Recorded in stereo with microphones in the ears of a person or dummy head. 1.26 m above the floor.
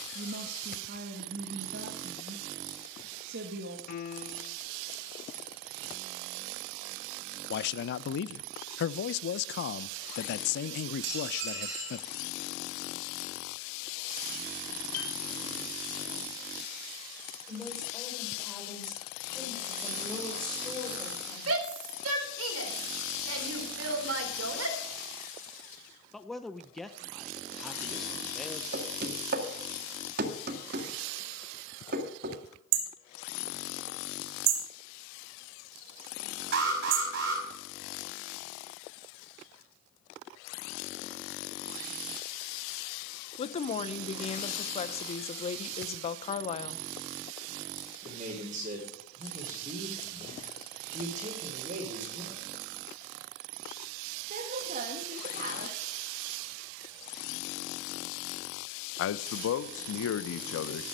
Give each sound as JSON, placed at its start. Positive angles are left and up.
{"t": 0.1, "sound": "a woman speaking", "side_deg": -65, "distance_m": 1.3}
{"t": 3.9, "sound": "a piano", "side_deg": 50, "distance_m": 0.6}
{"t": 7.5, "sound": "a man speaking", "side_deg": 65, "distance_m": 0.6}
{"t": 11.0, "sound": "dishes clattering", "side_deg": -70, "distance_m": 5.0}
{"t": 14.9, "sound": "a piano", "side_deg": 55, "distance_m": 5.0}
{"t": 17.5, "sound": "a woman speaking", "side_deg": 0, "distance_m": 6.0}
{"t": 21.5, "sound": "a shout", "side_deg": -90, "distance_m": 4.0}
{"t": 26.1, "sound": "a man speaking", "side_deg": 0, "distance_m": 0.5}
{"t": 28.7, "sound": "knocking", "side_deg": -55, "distance_m": 1.8}
{"t": 32.7, "sound": "hammering", "side_deg": -75, "distance_m": 2.5}
{"t": 36.5, "sound": "an alarm", "side_deg": -70, "distance_m": 5.5}
{"t": 43.4, "sound": "a woman speaking", "side_deg": 30, "distance_m": 0.8}
{"t": 48.0, "sound": "a man speaking", "side_deg": -45, "distance_m": 3.0}
{"t": 54.3, "sound": "a woman speaking", "side_deg": -50, "distance_m": 1.6}
{"t": 59.0, "sound": "a man speaking", "side_deg": 80, "distance_m": 0.6}